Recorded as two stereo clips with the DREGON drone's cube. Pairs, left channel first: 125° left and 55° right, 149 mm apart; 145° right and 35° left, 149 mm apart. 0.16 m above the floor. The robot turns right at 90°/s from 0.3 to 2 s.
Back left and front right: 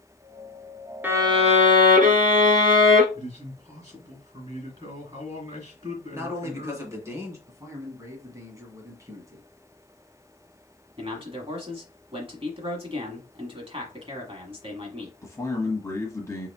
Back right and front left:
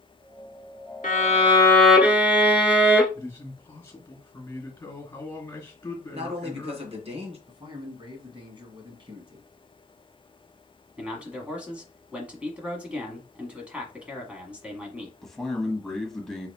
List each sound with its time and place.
1.0 s a violin: 130° right, 0.9 m; by 3.0 s 45° right, 0.9 m
3.1 s a man speaking: 95° right, 1.8 m
6.1 s a man speaking: 10° left, 2 m
7.5 s a man speaking: straight ahead, 1.4 m
11.0 s a man speaking: 45° right, 1.4 m
15.2 s a man speaking: 130° left, 1.1 m